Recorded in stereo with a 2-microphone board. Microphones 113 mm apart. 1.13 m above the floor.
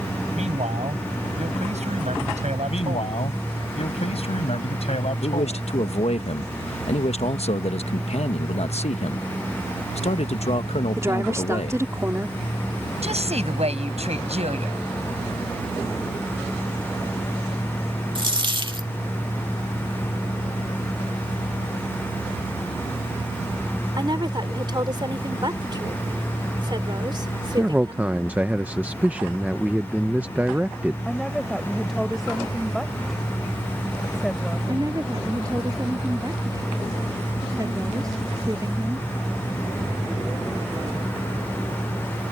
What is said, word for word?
Meanwhile, you're pleased to remember the tale I've Meanwhile, you're pleased to remember the tale I've told. He wished to avoid him, and he wished also that his companion would not see him. He started to draw Colonel The driver stopped away. At a corner. Just see the way you treat Julia. I never thought you had told us anything but the truth, said Rose. Several times I had a suspicion that we had been misdirected. I never thought you had told us anything but the truth, said Rose. I never thought you had told us anything but the truth, said Rose, soothing him.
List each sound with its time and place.
0.3 s a man speaking: 85° right
2.7 s a man speaking: 65° left (ahead or behind)
5.2 s a man speaking: 70° left (ahead or behind)
11.0 s a woman speaking: 25° right (ahead or behind)
13.0 s a woman speaking: 70° right (ahead or behind)
18.1 s a dropped coin: 45° right (ahead or behind)
24.0 s a woman speaking: 40° right (ahead or behind)
27.6 s a man speaking: 15° right (ahead or behind)
31.1 s a woman speaking: centre (ahead or behind)
34.7 s a woman speaking: 30° right (ahead or behind)